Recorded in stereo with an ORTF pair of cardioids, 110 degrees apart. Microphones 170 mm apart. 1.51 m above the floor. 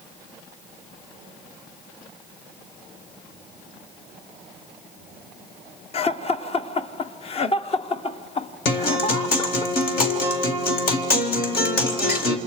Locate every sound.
5.9 s laughter: 35° left, 1.0 m
8.7 s a guitar: 65° left, 2 m